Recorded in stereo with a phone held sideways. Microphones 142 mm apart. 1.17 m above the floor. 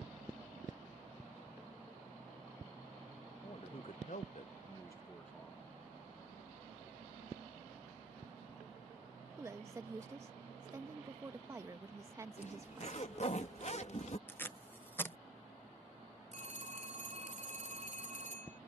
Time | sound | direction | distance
3.4 | a man speaking | 45° left (ahead or behind) | ?
9.4 | a woman speaking | 20° right (ahead or behind) | ?
12.4 | a zipper | 55° left (ahead or behind) | ?
14.3 | tape being pulled | 15° left (ahead or behind) | ?
16.3 | a phone ringing | 60° right (ahead or behind) | ?